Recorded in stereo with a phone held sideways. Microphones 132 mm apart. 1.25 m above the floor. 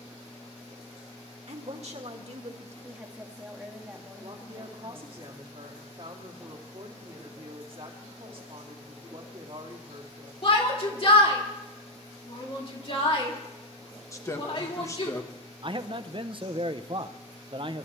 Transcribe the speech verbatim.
And what shall I do with, we had set sail early that morning. While he had cross-examined her and found that her report of the interview exactly corresponded with what he had already heard from her. Why won't you die? Why won't you die? Step Why won't you? Step. I have not been so very far, but I have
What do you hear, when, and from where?
1.5 s a woman speaking: 60° right (ahead or behind), 2 m
2.8 s a woman speaking: 10° right (ahead or behind), 1.8 m
4.2 s a woman speaking: 45° right (ahead or behind), 3 m
10.4 s a shout: 50° left (ahead or behind), 3 m
14.1 s a woman speaking: 25° left (ahead or behind), 1.3 m
15.6 s a man speaking: 40° right (ahead or behind), 0.7 m